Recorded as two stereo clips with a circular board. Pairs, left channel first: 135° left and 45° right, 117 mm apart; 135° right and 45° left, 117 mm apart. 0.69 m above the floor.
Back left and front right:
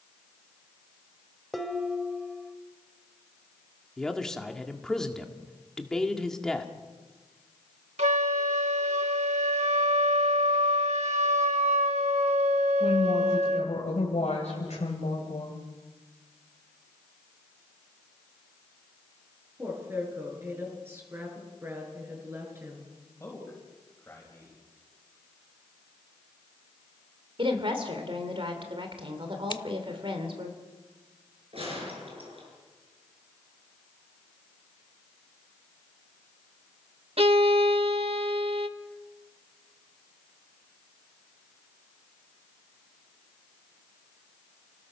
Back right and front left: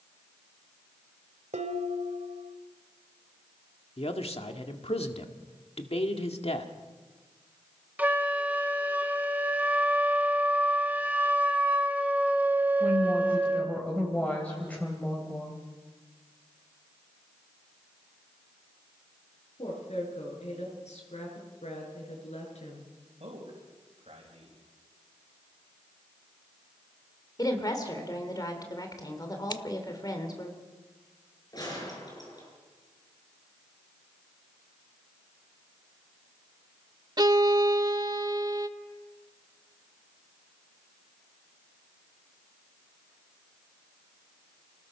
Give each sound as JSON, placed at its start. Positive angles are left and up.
{"t": 1.5, "sound": "dishes clattering", "azimuth_deg": 45, "distance_m": 1.9}
{"t": 4.0, "sound": "a man speaking", "azimuth_deg": -140, "distance_m": 1.8}
{"t": 8.0, "sound": "a flute", "azimuth_deg": -30, "distance_m": 1.1}
{"t": 12.8, "sound": "a woman speaking", "azimuth_deg": 145, "distance_m": 3.0}
{"t": 19.6, "sound": "a woman speaking", "azimuth_deg": -115, "distance_m": 8.0}
{"t": 23.2, "sound": "a man speaking", "azimuth_deg": 65, "distance_m": 4.5}
{"t": 27.4, "sound": "a woman speaking", "azimuth_deg": -80, "distance_m": 2.5}
{"t": 29.5, "sound": "scissors", "azimuth_deg": 175, "distance_m": 0.7}
{"t": 31.5, "sound": "a gunshot", "azimuth_deg": -80, "distance_m": 8.0}
{"t": 37.2, "sound": "a violin", "azimuth_deg": -10, "distance_m": 0.9}